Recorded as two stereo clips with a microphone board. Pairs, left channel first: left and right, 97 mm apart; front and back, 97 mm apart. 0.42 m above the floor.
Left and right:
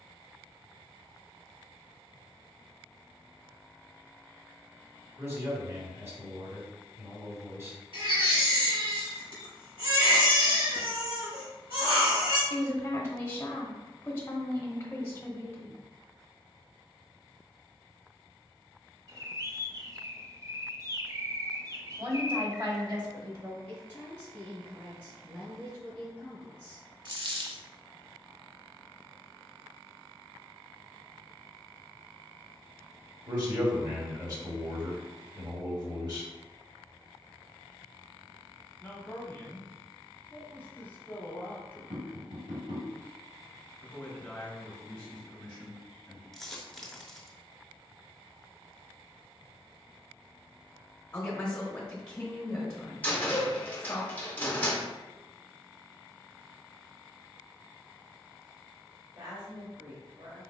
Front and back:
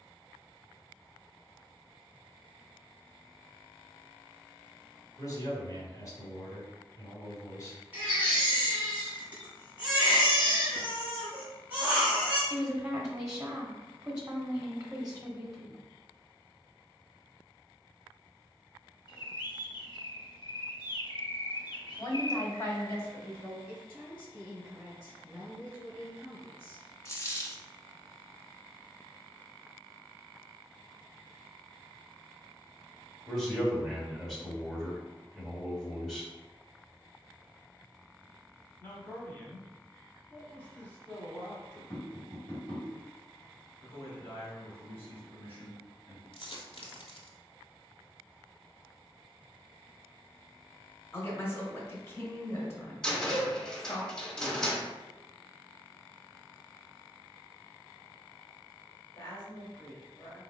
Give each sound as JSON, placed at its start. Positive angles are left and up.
{"t": 5.2, "sound": "a man speaking", "azimuth_deg": -35, "distance_m": 1.6}
{"t": 7.9, "sound": "a baby crying", "azimuth_deg": -110, "distance_m": 1.8}
{"t": 12.5, "sound": "a woman speaking", "azimuth_deg": 125, "distance_m": 0.9}
{"t": 19.1, "sound": "a bird", "azimuth_deg": -35, "distance_m": 0.5}
{"t": 22.0, "sound": "a woman speaking", "azimuth_deg": -65, "distance_m": 1.7}
{"t": 23.7, "sound": "a woman speaking", "azimuth_deg": 135, "distance_m": 1.4}
{"t": 27.1, "sound": "a dropped coin", "azimuth_deg": -60, "distance_m": 0.7}
{"t": 33.3, "sound": "a man speaking", "azimuth_deg": -90, "distance_m": 1.7}
{"t": 38.8, "sound": "a man speaking", "azimuth_deg": 45, "distance_m": 1.0}
{"t": 41.9, "sound": "tapping", "azimuth_deg": -65, "distance_m": 1.9}
{"t": 43.8, "sound": "a man speaking", "azimuth_deg": 30, "distance_m": 1.1}
{"t": 46.3, "sound": "a dropped coin", "azimuth_deg": 0, "distance_m": 0.8}
{"t": 51.1, "sound": "a woman speaking", "azimuth_deg": 20, "distance_m": 1.0}
{"t": 53.0, "sound": "a cupboard door", "azimuth_deg": 65, "distance_m": 1.0}
{"t": 59.1, "sound": "a woman speaking", "azimuth_deg": -70, "distance_m": 1.6}